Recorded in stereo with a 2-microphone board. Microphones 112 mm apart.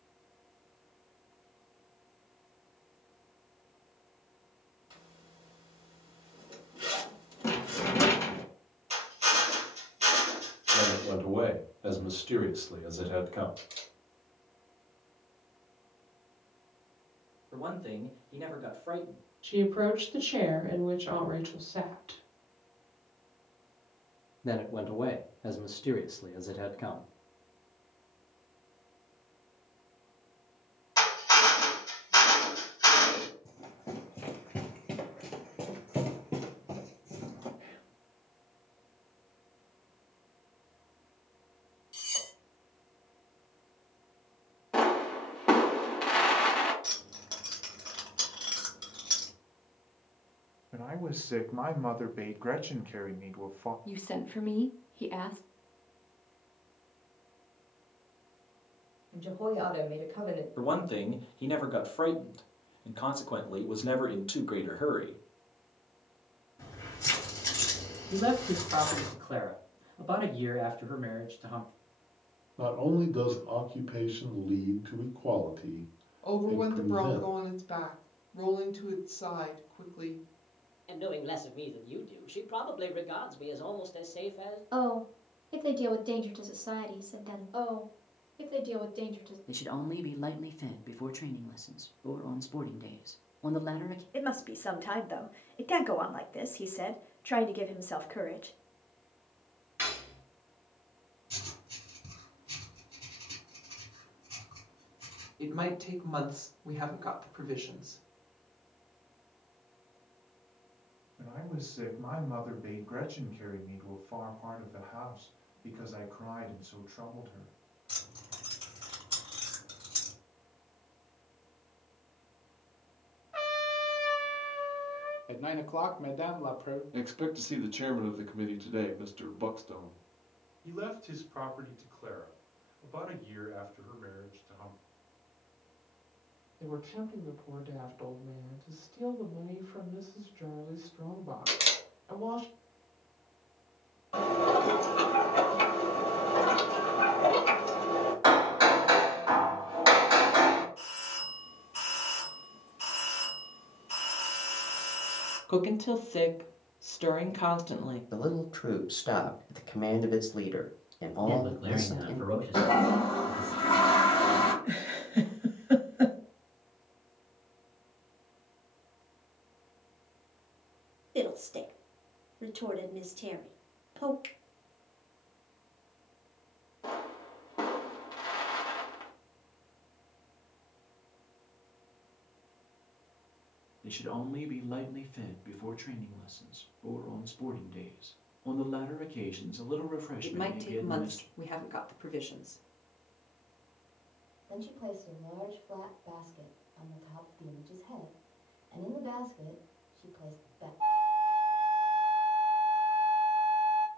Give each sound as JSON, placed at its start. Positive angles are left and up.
{"t": 4.9, "sound": "a zipper", "side_deg": -45, "distance_m": 2.5}
{"t": 7.4, "sound": "a rattle", "side_deg": 25, "distance_m": 1.2}
{"t": 8.9, "sound": "a drill", "side_deg": -70, "distance_m": 1.7}
{"t": 10.7, "sound": "a man speaking", "side_deg": -65, "distance_m": 1.8}
{"t": 13.6, "sound": "a camera shutter", "side_deg": -50, "distance_m": 2.0}
{"t": 17.5, "sound": "a man speaking", "side_deg": -50, "distance_m": 2.0}
{"t": 19.4, "sound": "a woman speaking", "side_deg": -60, "distance_m": 2.5}
{"t": 24.4, "sound": "a man speaking", "side_deg": 35, "distance_m": 0.5}
{"t": 31.0, "sound": "a drill", "side_deg": 35, "distance_m": 1.9}
{"t": 33.5, "sound": "running footsteps", "side_deg": 35, "distance_m": 1.9}
{"t": 37.6, "sound": "whispering", "side_deg": -60, "distance_m": 1.2}
{"t": 41.9, "sound": "cutlery clinking", "side_deg": 40, "distance_m": 1.6}
{"t": 44.7, "sound": "a pop", "side_deg": 5, "distance_m": 1.4}
{"t": 46.8, "sound": "keys jangling", "side_deg": -40, "distance_m": 1.1}
{"t": 50.7, "sound": "a man speaking", "side_deg": -15, "distance_m": 0.7}
{"t": 53.9, "sound": "a woman speaking", "side_deg": 15, "distance_m": 0.6}
{"t": 59.1, "sound": "a woman speaking", "side_deg": -75, "distance_m": 2.0}
{"t": 60.6, "sound": "a man speaking", "side_deg": 55, "distance_m": 0.8}
{"t": 66.6, "sound": "keys jangling", "side_deg": 30, "distance_m": 2.0}
{"t": 68.1, "sound": "a man speaking", "side_deg": -45, "distance_m": 2.0}
{"t": 72.6, "sound": "a man speaking", "side_deg": -55, "distance_m": 1.3}
{"t": 76.2, "sound": "a woman speaking", "side_deg": 60, "distance_m": 1.0}
{"t": 80.9, "sound": "a man speaking", "side_deg": 70, "distance_m": 0.9}
{"t": 84.7, "sound": "a woman speaking", "side_deg": -45, "distance_m": 0.8}
{"t": 87.5, "sound": "a woman speaking", "side_deg": -45, "distance_m": 1.2}
{"t": 89.5, "sound": "a man speaking", "side_deg": 25, "distance_m": 0.6}
{"t": 94.1, "sound": "a woman speaking", "side_deg": 20, "distance_m": 0.7}
{"t": 99.8, "sound": "cutlery clinking", "side_deg": -20, "distance_m": 1.9}
{"t": 101.3, "sound": "writing", "side_deg": -60, "distance_m": 2.5}
{"t": 105.4, "sound": "a woman speaking", "side_deg": -40, "distance_m": 1.8}
{"t": 111.2, "sound": "a man speaking", "side_deg": -20, "distance_m": 1.6}
{"t": 117.9, "sound": "keys jangling", "side_deg": -50, "distance_m": 2.5}
{"t": 123.3, "sound": "a trumpet", "side_deg": -5, "distance_m": 0.8}
{"t": 125.3, "sound": "a man speaking", "side_deg": 75, "distance_m": 0.7}
{"t": 126.9, "sound": "a man speaking", "side_deg": -65, "distance_m": 0.8}
{"t": 130.6, "sound": "a man speaking", "side_deg": -25, "distance_m": 1.6}
{"t": 136.6, "sound": "a woman speaking", "side_deg": -30, "distance_m": 1.8}
{"t": 141.5, "sound": "a camera shutter", "side_deg": -60, "distance_m": 1.1}
{"t": 144.1, "sound": "dishes clattering", "side_deg": 65, "distance_m": 1.5}
{"t": 148.2, "sound": "hammering", "side_deg": -50, "distance_m": 2.0}
{"t": 150.8, "sound": "a doorbell", "side_deg": 70, "distance_m": 1.4}
{"t": 155.5, "sound": "a woman speaking", "side_deg": 75, "distance_m": 0.6}
{"t": 158.1, "sound": "a man speaking", "side_deg": 40, "distance_m": 0.8}
{"t": 161.2, "sound": "a man speaking", "side_deg": -60, "distance_m": 2.5}
{"t": 162.5, "sound": "a toilet flushing", "side_deg": 50, "distance_m": 1.7}
{"t": 164.6, "sound": "a giggle", "side_deg": -20, "distance_m": 1.6}
{"t": 171.2, "sound": "a woman speaking", "side_deg": -65, "distance_m": 0.9}
{"t": 174.2, "sound": "a finger snap", "side_deg": 55, "distance_m": 0.9}
{"t": 176.8, "sound": "a pop", "side_deg": 40, "distance_m": 1.2}
{"t": 183.8, "sound": "a man speaking", "side_deg": 15, "distance_m": 1.5}
{"t": 190.2, "sound": "a woman speaking", "side_deg": 90, "distance_m": 0.5}
{"t": 194.5, "sound": "a woman speaking", "side_deg": -55, "distance_m": 2.5}
{"t": 200.8, "sound": "a flute", "side_deg": -70, "distance_m": 0.7}